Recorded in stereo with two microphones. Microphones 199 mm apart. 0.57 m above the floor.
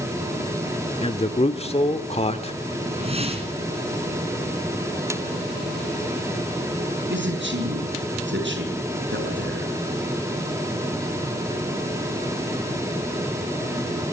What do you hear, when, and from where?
1.0 s a man speaking: 30° left (ahead or behind), 1.2 m
2.9 s a whoosh: 30° right (ahead or behind), 2.5 m
7.1 s a man speaking: 70° right (ahead or behind), 5.5 m